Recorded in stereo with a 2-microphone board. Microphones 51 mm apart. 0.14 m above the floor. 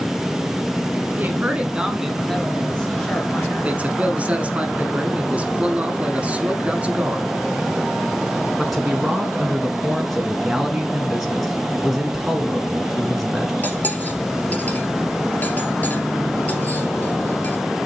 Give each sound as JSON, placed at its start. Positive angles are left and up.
{"t": 1.2, "sound": "a woman speaking", "side_deg": -35, "distance_m": 1.5}
{"t": 3.6, "sound": "a man speaking", "side_deg": -25, "distance_m": 1.3}
{"t": 8.6, "sound": "a man speaking", "side_deg": -5, "distance_m": 1.1}
{"t": 13.6, "sound": "cutlery clinking", "side_deg": 30, "distance_m": 1.8}